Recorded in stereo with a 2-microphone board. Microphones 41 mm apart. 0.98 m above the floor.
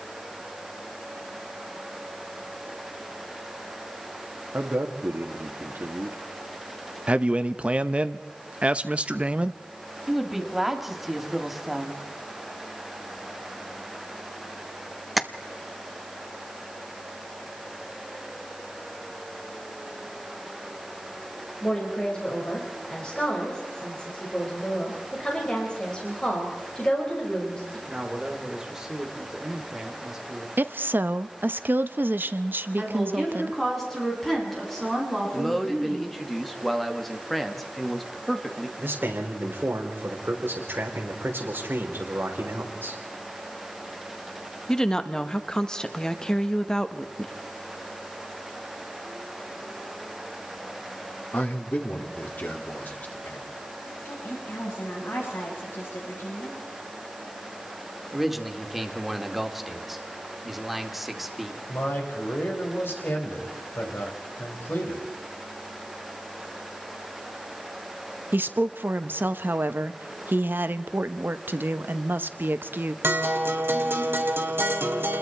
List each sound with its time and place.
4.5 s a man speaking: 65° right (ahead or behind), 1.7 m
7.1 s a man speaking: 30° right (ahead or behind), 0.8 m
10.1 s a woman speaking: 5° right (ahead or behind), 2.5 m
15.2 s tapping: centre (ahead or behind), 1.1 m
21.6 s a woman speaking: 25° left (ahead or behind), 5 m
27.9 s a man speaking: 15° right (ahead or behind), 3.5 m
30.6 s a woman speaking: 60° right (ahead or behind), 0.9 m
32.8 s a woman speaking: 5° left (ahead or behind), 8.5 m
35.3 s a man speaking: centre (ahead or behind), 2.0 m
38.8 s a man speaking: 60° right (ahead or behind), 4 m
44.7 s a woman speaking: 20° left (ahead or behind), 1.4 m
51.3 s a man speaking: 45° left (ahead or behind), 3 m
53.8 s a woman speaking: 70° left (ahead or behind), 9.5 m
58.1 s a man speaking: 5° right (ahead or behind), 2 m
61.7 s a man speaking: 65° left (ahead or behind), 4.5 m
68.3 s a woman speaking: 55° right (ahead or behind), 1.0 m
73.0 s a guitar: 70° right (ahead or behind), 3 m